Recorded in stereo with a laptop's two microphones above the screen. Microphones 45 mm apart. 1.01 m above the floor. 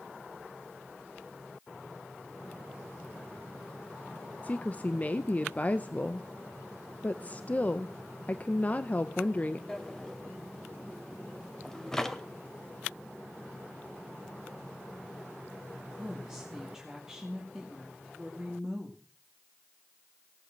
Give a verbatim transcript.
Secrecy may be advisable, but still, I cannot help wondering. Notice the attraction of the Earth to a remote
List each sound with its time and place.
4.4 s a woman speaking: 30° left (ahead or behind), 0.6 m
9.7 s a drawer: 10° left (ahead or behind), 1.7 m
15.9 s a woman speaking: 10° right (ahead or behind), 1.9 m